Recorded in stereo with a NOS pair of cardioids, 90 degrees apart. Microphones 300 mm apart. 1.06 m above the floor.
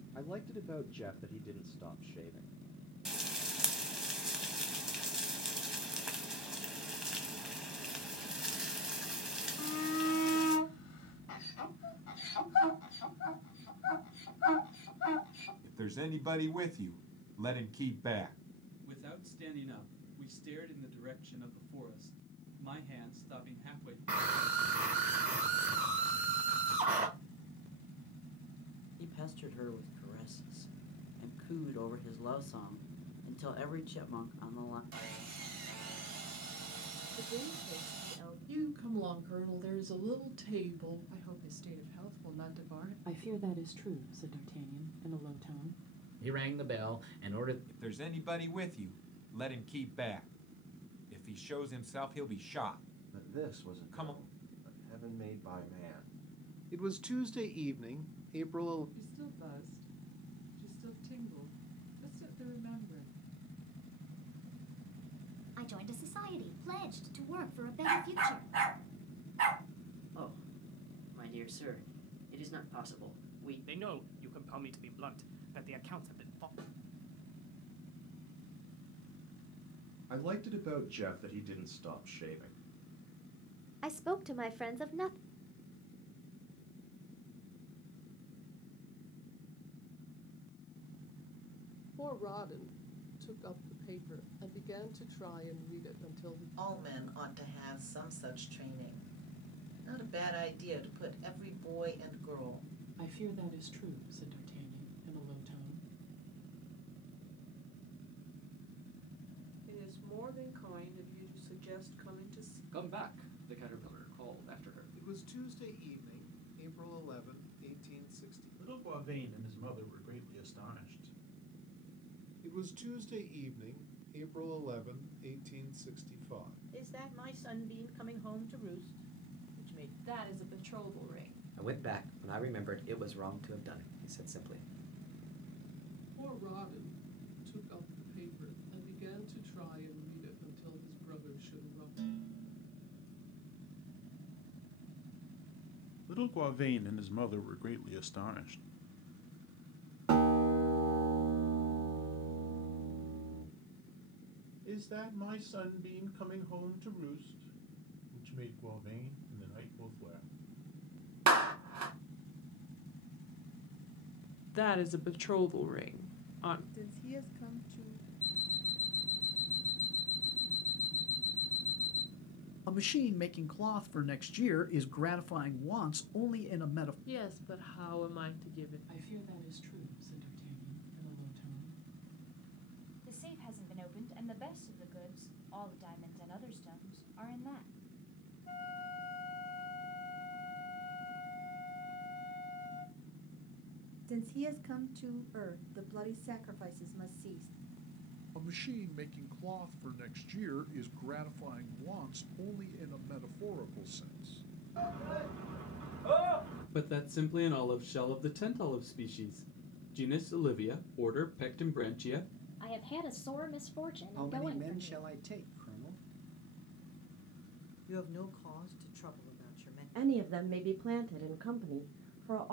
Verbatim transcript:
I liked it about Jeff that he didn't stop shaving. If there's anybody with you, let him keep back. Without standing up, we stared in the direction of the forest, my hand stopping halfway. He pestered her with caresses and cooed over his love song until every chipmunk on the line. The day yelled, "You come along, Colonel. There's a little table. I hope his state of health will not debar it." "I fear that is true," said D'Artagnan in a low tone. He rang the bell and ordered, "If there's anybody with you, let him keep back. If he shows himself, he'll be shot." But this was a Come on. a heaven made by man. It was Tuesday evening, April... She's still buzzed. She's still tingled. Just at the remembering. I joined a society, pledged to work for a better future. Oh, my dear sir, it is not possible. We... They know, you compel me to be blunt, that the accounts have been false. I liked it about Jeff that he didn't stop shaving. I spoke to my friends of nothing. Poor Rawdon took up the paper and began to try and read it until he... All men ought to have some such training. Not a bad idea to put every boy and girl. "I fear that is true," said D'Artagnan in a low tone. "It is more than kind of you to suggest coming to see..." "Come back," the caterpillar called after her. It was Tuesday evening, April eleventh, eighteen sixty. Little Boivin and his mother were greatly astonished. It was Tuesday evening, April eleventh, eighteen sixty-five. "Is that my sunbeam coming home to roost?" Which made... "That is a betrothal ring." I went back when I remembered it was wrong to have done it, he said simply. Poor Rawdon took up the paper and began to try and read it until his brother should arrive. Little Boivin and his mother were greatly astonished. "Is that my sunbeam coming home to roost?" Which made Boivin and the knight both laugh. "That is a betrothal ring. On since he has come to..." A machine making cloth for next year is gratifying wants only in a metaphor. "Yes, but how am I to give it?" "I fear that is true," said D'Artagnan in a low tone. "The safe hasn't been opened, and the best of the goods, all the diamonds and other stones, are in that." "Since he has come to earth, the bloody sacrifices must cease." A machine making cloth for next year is gratifying wants only in a metaphorical sense. But that's simply an olive shell of the tent olive species. Genus Olivia, order Pectembranchia. "I have had a sore misfortune. How many men shall I take, Colonel?" "You have no cause to trouble about your men. Any of them may be planted in company for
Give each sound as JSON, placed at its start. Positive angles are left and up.
{"t": 0.1, "sound": "a man speaking", "azimuth_deg": 5, "distance_m": 0.5}
{"t": 3.0, "sound": "frying", "azimuth_deg": 0, "distance_m": 0.9}
{"t": 9.6, "sound": "a shout", "azimuth_deg": 60, "distance_m": 1.1}
{"t": 15.6, "sound": "a man speaking", "azimuth_deg": -10, "distance_m": 1.0}
{"t": 18.9, "sound": "a man speaking", "azimuth_deg": -45, "distance_m": 1.8}
{"t": 24.1, "sound": "a scream", "azimuth_deg": -25, "distance_m": 0.9}
{"t": 29.0, "sound": "a man speaking", "azimuth_deg": 55, "distance_m": 0.9}
{"t": 34.9, "sound": "sawing", "azimuth_deg": -50, "distance_m": 1.8}
{"t": 37.2, "sound": "a woman speaking", "azimuth_deg": -70, "distance_m": 1.0}
{"t": 38.5, "sound": "a woman speaking", "azimuth_deg": -45, "distance_m": 1.4}
{"t": 41.1, "sound": "a woman speaking", "azimuth_deg": -70, "distance_m": 0.8}
{"t": 43.0, "sound": "a woman speaking", "azimuth_deg": -15, "distance_m": 0.7}
{"t": 46.2, "sound": "a man speaking", "azimuth_deg": -35, "distance_m": 1.1}
{"t": 47.7, "sound": "a man speaking", "azimuth_deg": 0, "distance_m": 0.9}
{"t": 53.1, "sound": "a man speaking", "azimuth_deg": -60, "distance_m": 1.0}
{"t": 56.7, "sound": "a man speaking", "azimuth_deg": -5, "distance_m": 0.6}
{"t": 59.0, "sound": "a woman speaking", "azimuth_deg": -45, "distance_m": 1.9}
{"t": 65.6, "sound": "a woman speaking", "azimuth_deg": -60, "distance_m": 1.1}
{"t": 67.8, "sound": "a dog barking", "azimuth_deg": -45, "distance_m": 1.8}
{"t": 70.2, "sound": "a man speaking", "azimuth_deg": -60, "distance_m": 1.5}
{"t": 73.7, "sound": "a man speaking", "azimuth_deg": -60, "distance_m": 0.6}
{"t": 76.6, "sound": "a snare drum", "azimuth_deg": -55, "distance_m": 1.4}
{"t": 80.1, "sound": "a man speaking", "azimuth_deg": -70, "distance_m": 1.3}
{"t": 83.8, "sound": "a woman speaking", "azimuth_deg": 0, "distance_m": 0.7}
{"t": 92.0, "sound": "a woman speaking", "azimuth_deg": 10, "distance_m": 0.7}
{"t": 96.6, "sound": "a woman speaking", "azimuth_deg": -55, "distance_m": 1.8}
{"t": 103.0, "sound": "a woman speaking", "azimuth_deg": -50, "distance_m": 1.4}
{"t": 109.7, "sound": "a woman speaking", "azimuth_deg": -60, "distance_m": 2.0}
{"t": 112.7, "sound": "a man speaking", "azimuth_deg": -65, "distance_m": 1.6}
{"t": 115.0, "sound": "a man speaking", "azimuth_deg": 65, "distance_m": 1.1}
{"t": 118.6, "sound": "a man speaking", "azimuth_deg": -55, "distance_m": 1.8}
{"t": 122.4, "sound": "a man speaking", "azimuth_deg": -25, "distance_m": 0.9}
{"t": 126.7, "sound": "a man speaking", "azimuth_deg": -10, "distance_m": 0.8}
{"t": 130.0, "sound": "a woman speaking", "azimuth_deg": -60, "distance_m": 1.6}
{"t": 131.6, "sound": "a man speaking", "azimuth_deg": -45, "distance_m": 1.2}
{"t": 136.2, "sound": "a woman speaking", "azimuth_deg": -65, "distance_m": 1.9}
{"t": 142.0, "sound": "dishes clattering", "azimuth_deg": -65, "distance_m": 1.5}
{"t": 146.1, "sound": "a man speaking", "azimuth_deg": 45, "distance_m": 0.5}
{"t": 150.1, "sound": "a guitar", "azimuth_deg": -70, "distance_m": 1.4}
{"t": 154.7, "sound": "a man speaking", "azimuth_deg": -40, "distance_m": 1.2}
{"t": 161.3, "sound": "a clap", "azimuth_deg": -60, "distance_m": 1.3}
{"t": 164.5, "sound": "a woman speaking", "azimuth_deg": 50, "distance_m": 0.6}
{"t": 166.7, "sound": "a woman speaking", "azimuth_deg": 30, "distance_m": 0.5}
{"t": 168.2, "sound": "an alarm clock", "azimuth_deg": 10, "distance_m": 0.5}
{"t": 172.7, "sound": "a man speaking", "azimuth_deg": 55, "distance_m": 0.5}
{"t": 177.1, "sound": "a woman speaking", "azimuth_deg": 55, "distance_m": 0.6}
{"t": 178.9, "sound": "a woman speaking", "azimuth_deg": -50, "distance_m": 2.0}
{"t": 183.1, "sound": "a woman speaking", "azimuth_deg": -5, "distance_m": 0.9}
{"t": 188.5, "sound": "a flute", "azimuth_deg": 25, "distance_m": 0.6}
{"t": 194.1, "sound": "a woman speaking", "azimuth_deg": -55, "distance_m": 0.8}
{"t": 198.3, "sound": "a man speaking", "azimuth_deg": -35, "distance_m": 0.5}
{"t": 204.8, "sound": "a shout", "azimuth_deg": -70, "distance_m": 1.8}
{"t": 206.7, "sound": "a man speaking", "azimuth_deg": 40, "distance_m": 0.7}
{"t": 212.6, "sound": "a woman speaking", "azimuth_deg": 20, "distance_m": 0.6}
{"t": 214.2, "sound": "a man speaking", "azimuth_deg": -35, "distance_m": 0.7}
{"t": 217.9, "sound": "a man speaking", "azimuth_deg": 45, "distance_m": 0.8}
{"t": 219.9, "sound": "a woman speaking", "azimuth_deg": -60, "distance_m": 0.7}